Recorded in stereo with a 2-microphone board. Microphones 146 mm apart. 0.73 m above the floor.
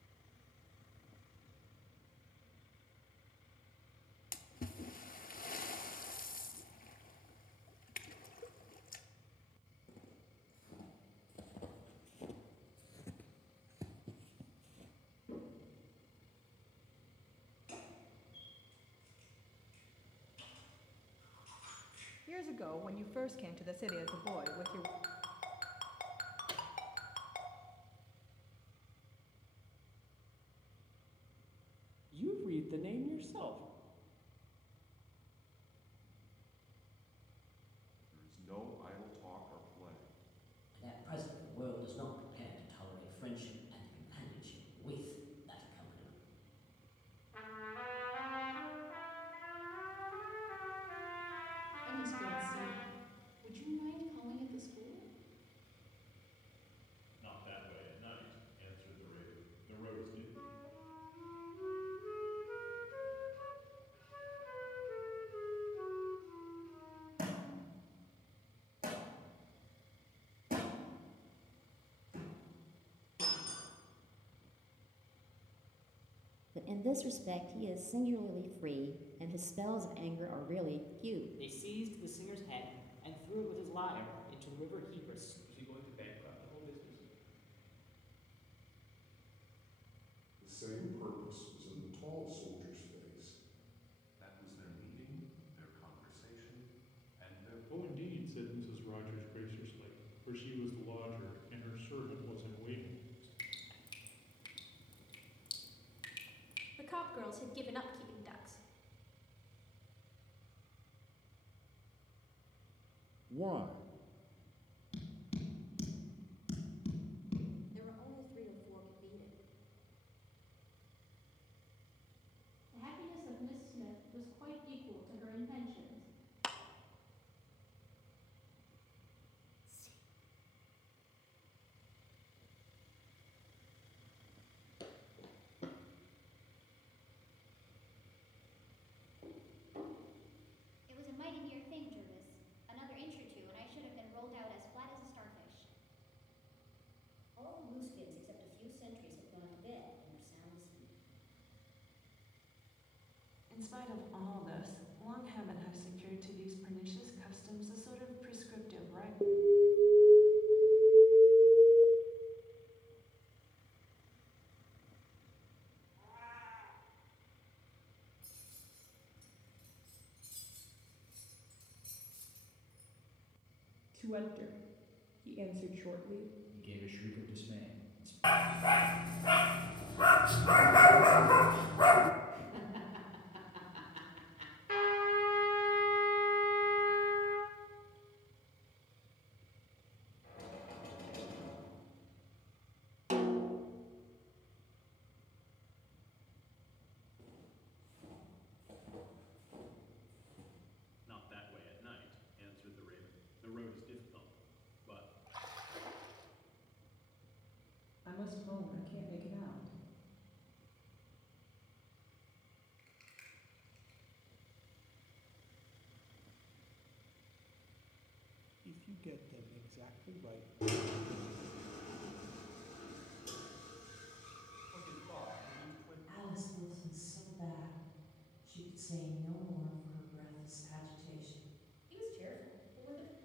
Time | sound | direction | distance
4.3 | a splash | 75° left (ahead or behind) | 0.6 m
9.9 | footsteps | 75° left (ahead or behind) | 2.5 m
15.3 | a crack | 80° left | 5 m
22.3 | a woman speaking | 5° right (ahead or behind) | 0.8 m
23.9 | a ringtone | 65° left (ahead or behind) | 1.0 m
26.5 | a microwave | 35° right (ahead or behind) | 0.9 m
32.1 | a woman speaking | 45° right (ahead or behind) | 0.9 m
38.1 | a man speaking | 5° right (ahead or behind) | 1.3 m
40.7 | a man speaking | 30° left (ahead or behind) | 4 m
47.3 | a trumpet | 10° left (ahead or behind) | 2.5 m
51.9 | a woman speaking | 60° right (ahead or behind) | 2 m
57.2 | a man speaking | 70° left (ahead or behind) | 4 m
60.4 | a flute | 10° left (ahead or behind) | 1.5 m
67.2 | a thud | 75° right (ahead or behind) | 4 m
73.2 | breaking glass | 85° left | 6 m
76.5 | a woman speaking | 50° right (ahead or behind) | 0.6 m
81.4 | a man speaking | 50° left (ahead or behind) | 1.7 m
85.5 | a man speaking | 60° left (ahead or behind) | 2.5 m
90.4 | a man speaking | 70° right (ahead or behind) | 3 m
94.2 | a man speaking | 20° left (ahead or behind) | 4 m
97.7 | a man speaking | 55° left (ahead or behind) | 2 m
103.4 | dripping | 30° left (ahead or behind) | 1.4 m
106.8 | a woman speaking | 5° left (ahead or behind) | 1.7 m
113.3 | a man speaking | 35° right (ahead or behind) | 0.6 m
114.9 | tapping | 45° left (ahead or behind) | 2.5 m
117.7 | a woman speaking | 70° left (ahead or behind) | 1.8 m
122.7 | a woman speaking | 25° right (ahead or behind) | 2 m
126.4 | a clap | 5° left (ahead or behind) | 0.7 m
129.7 | whispering | 20° left (ahead or behind) | 0.7 m
134.8 | footsteps | 25° left (ahead or behind) | 0.8 m
139.2 | dishes clattering | 80° right | 2.5 m
140.9 | a woman speaking | 50° right (ahead or behind) | 2.0 m
147.4 | a woman speaking | 55° right (ahead or behind) | 3 m
153.5 | a woman speaking | 5° right (ahead or behind) | 2 m
159.2 | an alarm | 25° right (ahead or behind) | 1.1 m
166.0 | a cat meowing | 20° right (ahead or behind) | 2.5 m
168.2 | keys jangling | 40° right (ahead or behind) | 6.5 m
173.9 | a woman speaking | 60° right (ahead or behind) | 1.0 m
176.5 | a man speaking | 60° right (ahead or behind) | 2.5 m
178.2 | a dog barking | 30° left (ahead or behind) | 0.6 m
182.3 | laughter | 50° right (ahead or behind) | 2.5 m
184.7 | a trumpet | 75° right (ahead or behind) | 2.0 m
190.2 | knocking | 80° left | 3 m
193.1 | a snare drum | 55° right (ahead or behind) | 1.3 m
197.2 | footsteps | 60° right (ahead or behind) | 5.5 m
201.1 | a man speaking | 5° left (ahead or behind) | 1.8 m
205.3 | a splash | 30° right (ahead or behind) | 1.0 m
208.1 | a woman speaking | 35° left (ahead or behind) | 1.7 m
212.8 | a rattle | 5° left (ahead or behind) | 3.5 m
218.6 | a man speaking | 45° right (ahead or behind) | 0.8 m
220.6 | a drill | 55° left (ahead or behind) | 1.9 m
224.7 | a man speaking | 20° left (ahead or behind) | 2.5 m
226.1 | a woman speaking | 20° left (ahead or behind) | 5 m
231.9 | a woman speaking | 60° right (ahead or behind) | 4 m